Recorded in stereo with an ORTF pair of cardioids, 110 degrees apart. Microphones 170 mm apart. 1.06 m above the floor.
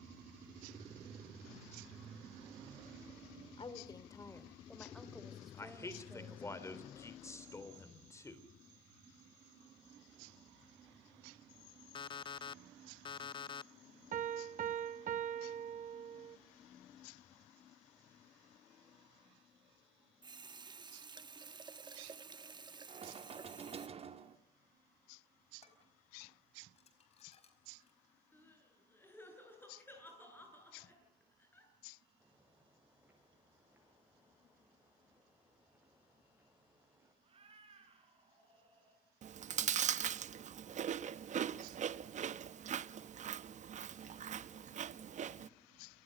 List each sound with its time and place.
3.6 s a woman speaking: 30° left, 3 m; by 6.5 s 10° right, 5 m
5.5 s a man speaking: 15° left, 3.5 m
11.9 s an alarm clock: 25° left, 0.5 m
14.1 s a piano: 45° right, 1.0 m
20.2 s a running tap: 25° right, 1.1 m
22.9 s knocking: 35° right, 1.6 m
25.6 s dishes clattering: 35° left, 5 m
28.3 s crying: 10° left, 9 m
32.2 s footsteps: 10° right, 9 m
37.2 s a cat meowing: 35° right, 7.5 m
39.2 s chewing: 45° right, 0.8 m